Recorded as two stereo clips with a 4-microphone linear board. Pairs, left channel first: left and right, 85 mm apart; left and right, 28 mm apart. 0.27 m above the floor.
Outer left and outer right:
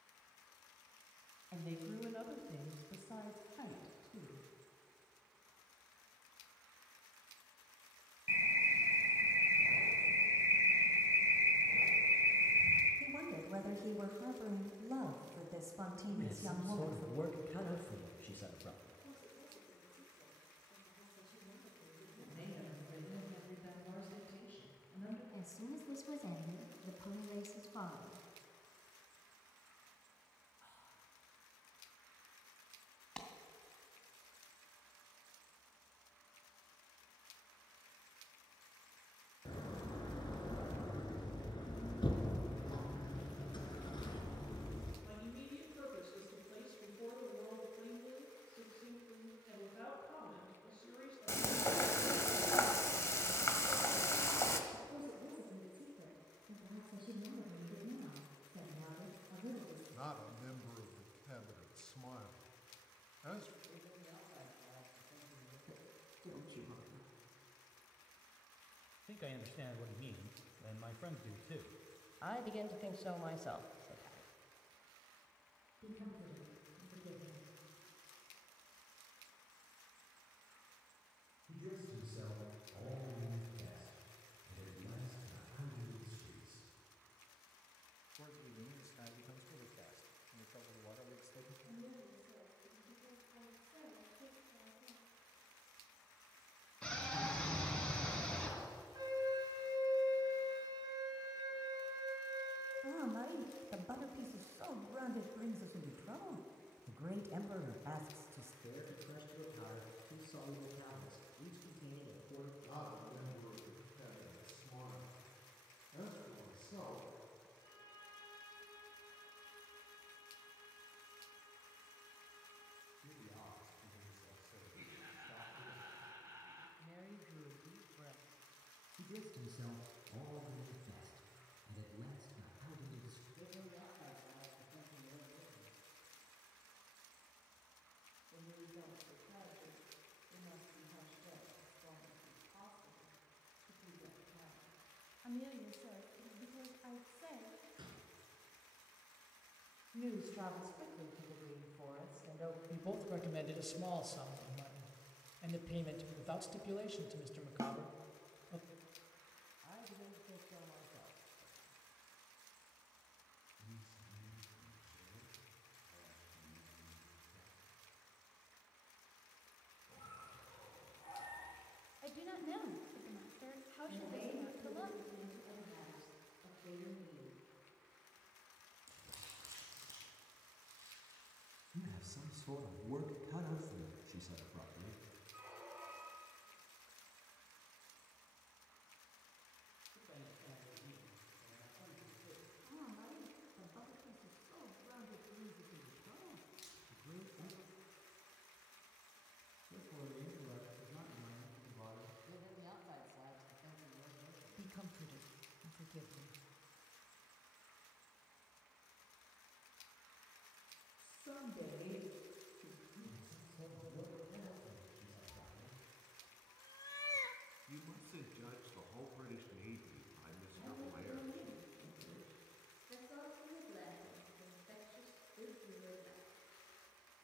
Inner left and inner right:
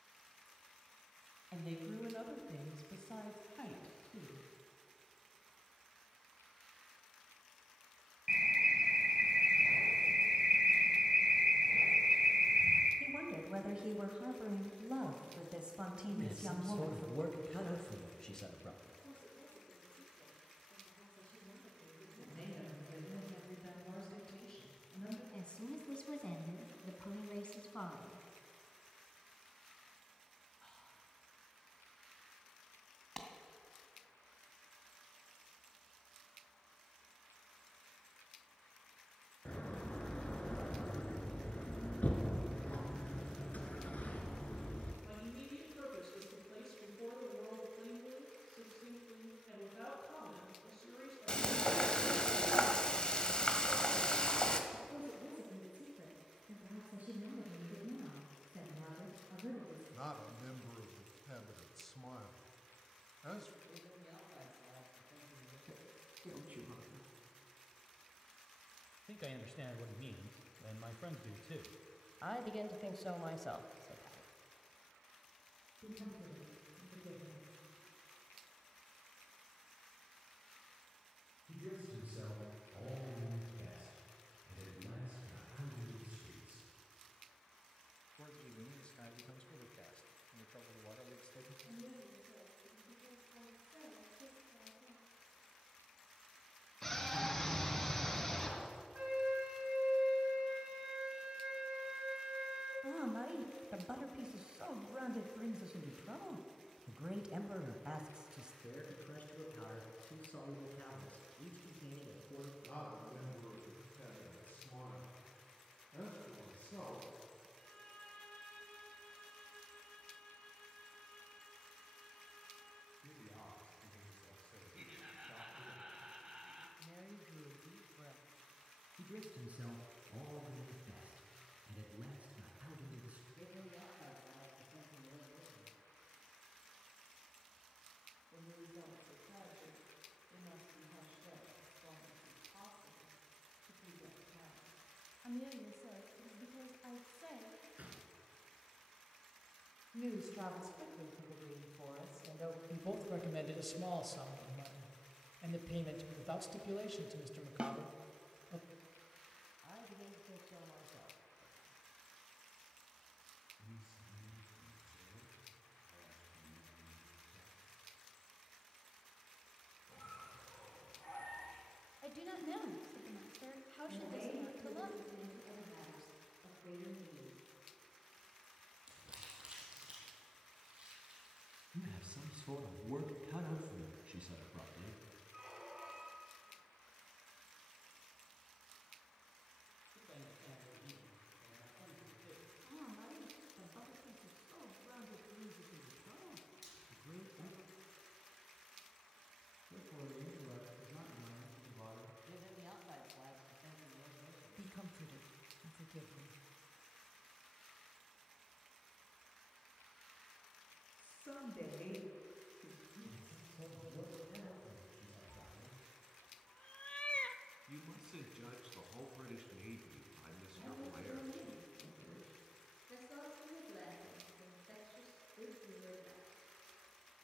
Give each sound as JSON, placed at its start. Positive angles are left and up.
{"t": 1.5, "sound": "a woman speaking", "side_deg": -30, "distance_m": 1.5}
{"t": 8.3, "sound": "an alarm", "side_deg": -30, "distance_m": 2.5}
{"t": 13.0, "sound": "a woman speaking", "side_deg": -40, "distance_m": 1.8}
{"t": 16.1, "sound": "a man speaking", "side_deg": 20, "distance_m": 1.4}
{"t": 18.8, "sound": "a woman speaking", "side_deg": 50, "distance_m": 7.5}
{"t": 22.2, "sound": "a woman speaking", "side_deg": 20, "distance_m": 6.5}
{"t": 25.3, "sound": "a woman speaking", "side_deg": 45, "distance_m": 2.0}
{"t": 30.6, "sound": "whispering", "side_deg": 25, "distance_m": 1.4}
{"t": 33.2, "sound": "a clap", "side_deg": 10, "distance_m": 2.0}
{"t": 39.5, "sound": "a door slam", "side_deg": 70, "distance_m": 2.0}
{"t": 45.0, "sound": "a woman speaking", "side_deg": 15, "distance_m": 6.0}
{"t": 51.3, "sound": "frying", "side_deg": 30, "distance_m": 1.4}
{"t": 54.7, "sound": "a woman speaking", "side_deg": -75, "distance_m": 4.0}
{"t": 59.9, "sound": "a man speaking", "side_deg": 10, "distance_m": 1.1}
{"t": 63.7, "sound": "a man speaking", "side_deg": -15, "distance_m": 4.5}
{"t": 65.7, "sound": "a man speaking", "side_deg": -60, "distance_m": 2.5}
{"t": 69.1, "sound": "a man speaking", "side_deg": 20, "distance_m": 0.9}
{"t": 72.2, "sound": "a woman speaking", "side_deg": 10, "distance_m": 1.0}
{"t": 75.8, "sound": "a woman speaking", "side_deg": -75, "distance_m": 5.5}
{"t": 81.5, "sound": "a man speaking", "side_deg": -65, "distance_m": 6.5}
{"t": 88.2, "sound": "a man speaking", "side_deg": 40, "distance_m": 1.2}
{"t": 91.7, "sound": "a woman speaking", "side_deg": -55, "distance_m": 6.0}
{"t": 96.8, "sound": "a scream", "side_deg": 10, "distance_m": 3.5}
{"t": 99.0, "sound": "a flute", "side_deg": -50, "distance_m": 3.0}
{"t": 102.8, "sound": "a woman speaking", "side_deg": -35, "distance_m": 1.2}
{"t": 108.6, "sound": "a man speaking", "side_deg": 65, "distance_m": 3.5}
{"t": 112.6, "sound": "a man speaking", "side_deg": 65, "distance_m": 6.5}
{"t": 117.6, "sound": "a violin", "side_deg": 65, "distance_m": 4.0}
{"t": 123.0, "sound": "a man speaking", "side_deg": 45, "distance_m": 4.0}
{"t": 124.7, "sound": "laughter", "side_deg": -35, "distance_m": 1.8}
{"t": 126.8, "sound": "a woman speaking", "side_deg": -15, "distance_m": 1.1}
{"t": 129.0, "sound": "a man speaking", "side_deg": -60, "distance_m": 2.5}
{"t": 133.3, "sound": "a man speaking", "side_deg": 75, "distance_m": 6.0}
{"t": 138.3, "sound": "a woman speaking", "side_deg": -70, "distance_m": 6.0}
{"t": 145.2, "sound": "a woman speaking", "side_deg": -5, "distance_m": 1.3}
{"t": 147.8, "sound": "a gunshot", "side_deg": -70, "distance_m": 1.5}
{"t": 149.9, "sound": "a woman speaking", "side_deg": -15, "distance_m": 1.6}
{"t": 152.7, "sound": "a man speaking", "side_deg": 0, "distance_m": 1.5}
{"t": 157.6, "sound": "a snare drum", "side_deg": -40, "distance_m": 0.7}
{"t": 159.6, "sound": "a woman speaking", "side_deg": -20, "distance_m": 1.4}
{"t": 163.6, "sound": "a man speaking", "side_deg": -10, "distance_m": 5.0}
{"t": 169.9, "sound": "a squeak", "side_deg": 70, "distance_m": 6.0}
{"t": 172.0, "sound": "a woman speaking", "side_deg": 15, "distance_m": 1.4}
{"t": 173.9, "sound": "a woman speaking", "side_deg": -10, "distance_m": 6.5}
{"t": 178.9, "sound": "crumpling", "side_deg": -35, "distance_m": 3.5}
{"t": 181.7, "sound": "a man speaking", "side_deg": -45, "distance_m": 2.0}
{"t": 185.3, "sound": "a squeak", "side_deg": -20, "distance_m": 0.8}
{"t": 189.9, "sound": "a man speaking", "side_deg": 30, "distance_m": 5.5}
{"t": 192.6, "sound": "a woman speaking", "side_deg": -35, "distance_m": 3.0}
{"t": 196.6, "sound": "frying", "side_deg": -5, "distance_m": 4.0}
{"t": 199.7, "sound": "a man speaking", "side_deg": -10, "distance_m": 2.5}
{"t": 202.3, "sound": "a man speaking", "side_deg": -50, "distance_m": 2.0}
{"t": 204.6, "sound": "a woman speaking", "side_deg": -10, "distance_m": 1.0}
{"t": 211.0, "sound": "a woman speaking", "side_deg": 75, "distance_m": 4.5}
{"t": 212.9, "sound": "a man speaking", "side_deg": 80, "distance_m": 5.5}
{"t": 215.3, "sound": "a cat meowing", "side_deg": 45, "distance_m": 0.6}
{"t": 217.7, "sound": "a man speaking", "side_deg": -25, "distance_m": 2.0}
{"t": 220.5, "sound": "a woman speaking", "side_deg": 25, "distance_m": 6.5}
{"t": 222.9, "sound": "a woman speaking", "side_deg": 10, "distance_m": 5.0}